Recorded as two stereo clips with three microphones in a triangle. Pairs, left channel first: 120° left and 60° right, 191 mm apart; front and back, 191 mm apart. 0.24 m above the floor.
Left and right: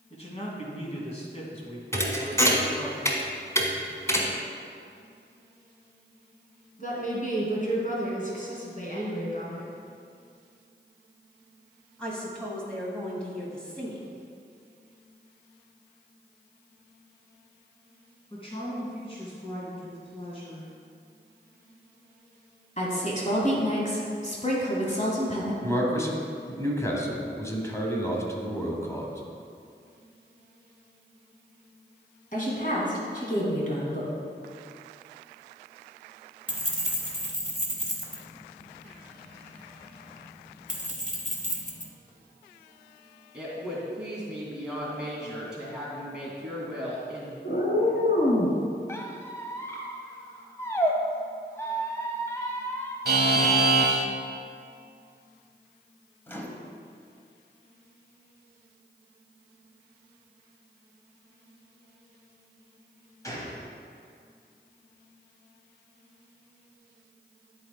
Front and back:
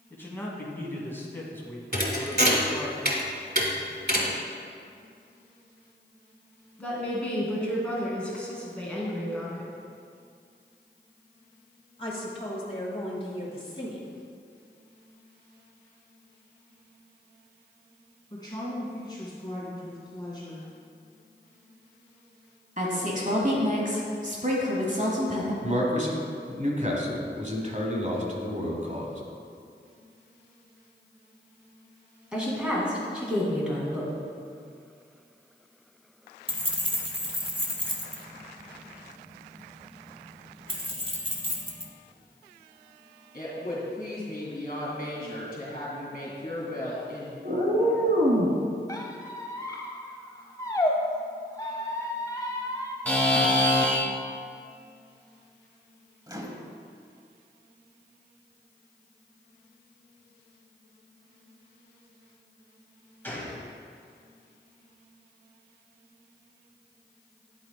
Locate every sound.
0.1 s a man speaking: 75° left, 1.5 m
1.9 s a thud: 165° right, 1.1 m
6.8 s a woman speaking: 85° left, 2 m
12.0 s a woman speaking: 40° left, 1.2 m
18.3 s a woman speaking: 65° left, 2.5 m
22.8 s a woman speaking: 155° left, 1.4 m
25.6 s a man speaking: 170° right, 1.2 m
32.3 s a woman speaking: 95° left, 2 m
36.5 s keys jangling: 135° left, 0.9 m
43.3 s a woman speaking: 25° left, 2.5 m
47.4 s a cat meowing: 145° left, 1.6 m
48.9 s a squeak: 60° left, 0.7 m
53.0 s a buzzer: 80° right, 0.8 m
56.3 s a microwave: 175° left, 0.7 m
63.2 s a gunshot: 70° left, 1.4 m